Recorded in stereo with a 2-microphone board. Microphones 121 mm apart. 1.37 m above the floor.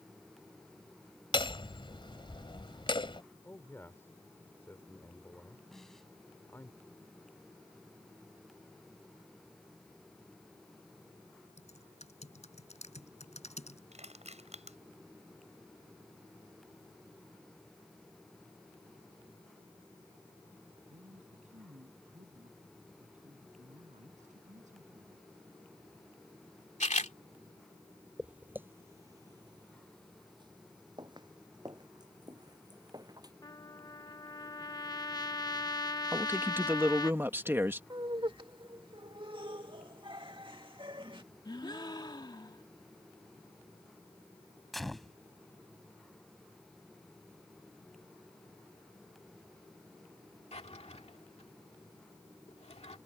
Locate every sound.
1.3 s hammering: 45° left (ahead or behind)
3.4 s a man speaking: 20° left (ahead or behind)
5.7 s a snare drum: 5° left (ahead or behind)
11.6 s typing on a keyboard: 70° left (ahead or behind)
13.9 s crushing: 65° right (ahead or behind)
20.9 s a woman speaking: 85° right
26.8 s a camera shutter: 80° left
28.2 s footsteps: 5° right (ahead or behind); by 33.3 s 35° right (ahead or behind)
33.4 s a trumpet: 35° left (ahead or behind)
36.1 s a man speaking: 15° right (ahead or behind)
37.9 s laughter: 45° right (ahead or behind)
41.5 s a gasp: 40° left (ahead or behind)
44.7 s a gunshot: centre (ahead or behind)
50.5 s a drawer: 60° left (ahead or behind)